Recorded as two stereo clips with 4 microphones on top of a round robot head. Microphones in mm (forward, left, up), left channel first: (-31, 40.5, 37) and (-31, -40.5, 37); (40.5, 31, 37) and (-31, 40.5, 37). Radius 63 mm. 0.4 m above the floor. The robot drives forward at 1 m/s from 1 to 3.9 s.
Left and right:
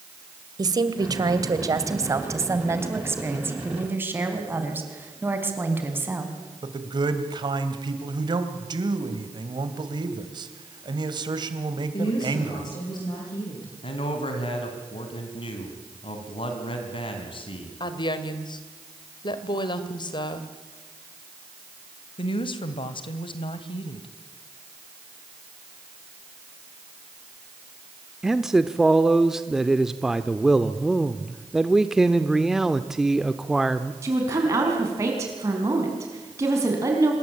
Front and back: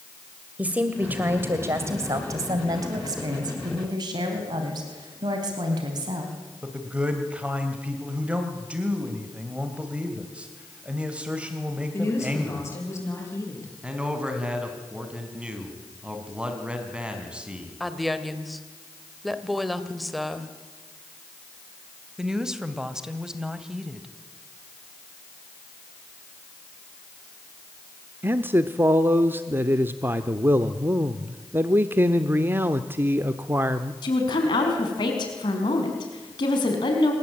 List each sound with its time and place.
0.6 s a woman speaking: 120° right, 2.5 m; by 6.3 s 155° right, 4.5 m
6.6 s a man speaking: 110° right, 2.5 m
11.9 s a woman speaking: 45° left, 10 m
13.8 s a man speaking: 95° left, 4 m
17.8 s a woman speaking: 80° left, 2 m
22.2 s a woman speaking: 90° left, 2 m
28.2 s a man speaking: 170° right, 1.0 m
34.0 s a woman speaking: 30° right, 5 m